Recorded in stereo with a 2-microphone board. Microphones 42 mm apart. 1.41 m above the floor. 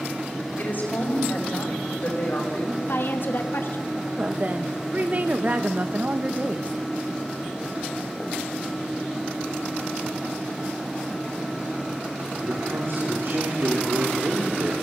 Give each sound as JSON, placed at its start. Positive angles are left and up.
{"t": 0.6, "sound": "a woman speaking", "side_deg": 45, "distance_m": 7.0}
{"t": 2.8, "sound": "a woman speaking", "side_deg": 55, "distance_m": 2.5}
{"t": 4.2, "sound": "a woman speaking", "side_deg": -40, "distance_m": 1.9}
{"t": 12.4, "sound": "a man speaking", "side_deg": -60, "distance_m": 4.5}